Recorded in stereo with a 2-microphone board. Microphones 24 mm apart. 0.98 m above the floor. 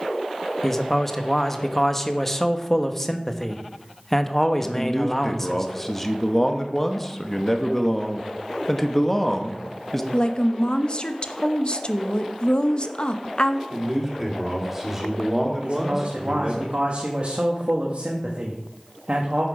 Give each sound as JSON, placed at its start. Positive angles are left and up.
{"t": 0.6, "sound": "a man speaking", "side_deg": 15, "distance_m": 0.9}
{"t": 4.7, "sound": "a man speaking", "side_deg": 10, "distance_m": 1.0}
{"t": 10.1, "sound": "a woman speaking", "side_deg": 45, "distance_m": 0.7}
{"t": 13.7, "sound": "a man speaking", "side_deg": -10, "distance_m": 2.5}
{"t": 15.6, "sound": "a man speaking", "side_deg": -60, "distance_m": 1.4}